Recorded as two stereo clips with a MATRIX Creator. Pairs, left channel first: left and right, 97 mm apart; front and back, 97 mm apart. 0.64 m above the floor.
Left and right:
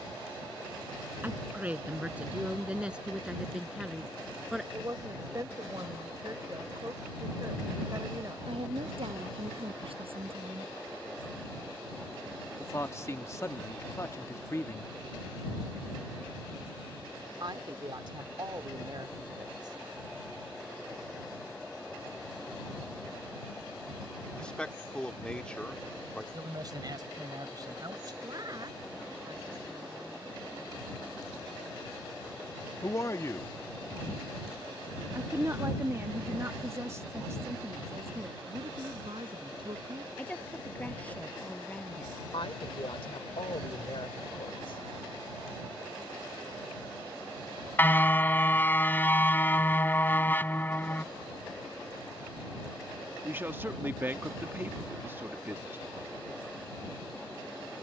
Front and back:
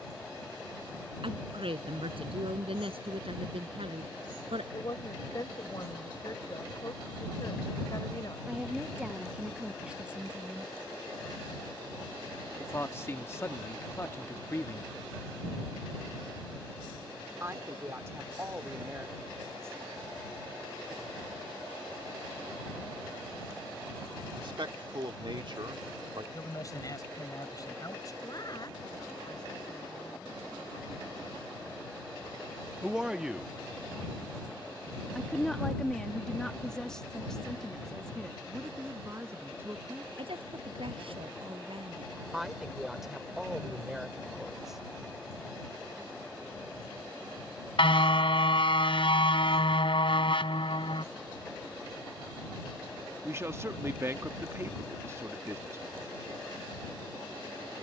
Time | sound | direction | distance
1.2 | a woman speaking | 160° right | ?
4.7 | a woman speaking | 40° right | ?
8.5 | a woman speaking | 100° right | ?
12.6 | a man speaking | 50° left | ?
17.4 | a woman speaking | 120° right | ?
24.4 | a man speaking | 170° left | ?
26.3 | a man speaking | 50° right | ?
28.2 | a woman speaking | 45° right | ?
32.8 | a man speaking | 105° left | ?
35.1 | a woman speaking | 75° right | ?
38.5 | a woman speaking | 115° right | ?
40.2 | a woman speaking | 165° left | ?
42.3 | a woman speaking | 95° left | ?
47.8 | a car horn | 20° left | ?
53.2 | a man speaking | 140° right | ?